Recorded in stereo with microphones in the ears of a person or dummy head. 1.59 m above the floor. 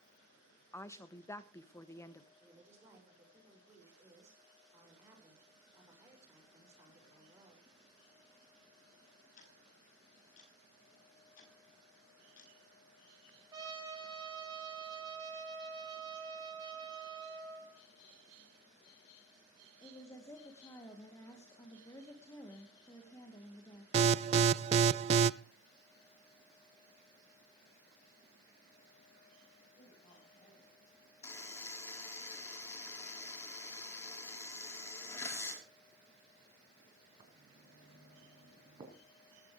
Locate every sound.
0.7 s a woman speaking: 15° left (ahead or behind), 1.3 m
2.4 s a woman speaking: 15° right (ahead or behind), 7 m
9.4 s ticking: 50° left (ahead or behind), 5.5 m
13.5 s a trumpet: 25° right (ahead or behind), 7 m
19.8 s a woman speaking: 15° left (ahead or behind), 2 m
23.9 s an alarm: 40° right (ahead or behind), 0.5 m
29.7 s a woman speaking: 30° left (ahead or behind), 10 m
31.2 s a buzzer: 15° left (ahead or behind), 4.5 m
37.2 s writing: 30° right (ahead or behind), 3.5 m